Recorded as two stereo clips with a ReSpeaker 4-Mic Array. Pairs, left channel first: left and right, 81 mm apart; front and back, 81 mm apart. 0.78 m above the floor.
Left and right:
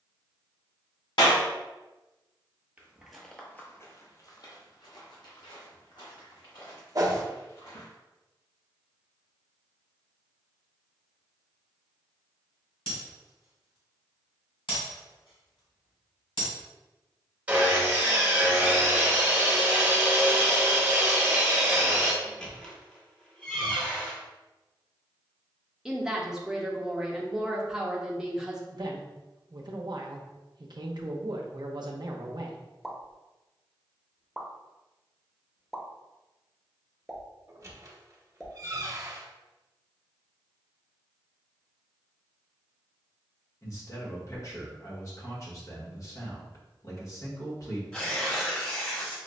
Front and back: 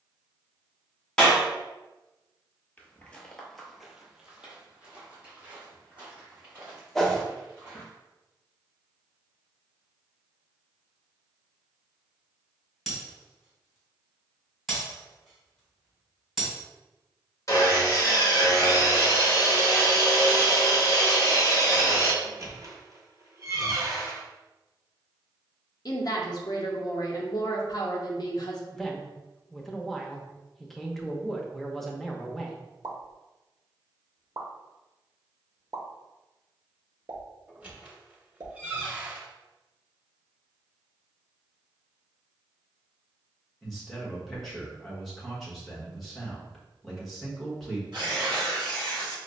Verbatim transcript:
In that is greater glory and more of power than being hus- Then, within a while, he came to a wood where was a narrow way. Instead of a picture, I was conscious then of a sound, like a single plead.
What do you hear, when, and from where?
1.2 s a clap: 85° left, 1.5 m
2.8 s footsteps: 50° right, 0.8 m; by 8.0 s 110° left, 3.5 m
7.0 s a whoosh: 90° right, 0.6 m
12.9 s breaking glass: 90° left, 1.6 m
17.5 s sawing: 20° right, 0.9 m
22.2 s a squeak: 165° left, 1.0 m
25.9 s a woman speaking: 5° right, 0.7 m
28.7 s a man speaking: 85° right, 0.6 m
32.8 s a pop: straight behind, 0.6 m
37.5 s a squeak: 115° right, 0.7 m
43.6 s a man speaking: 85° left, 1.2 m
47.9 s tearing paper: 165° left, 1.1 m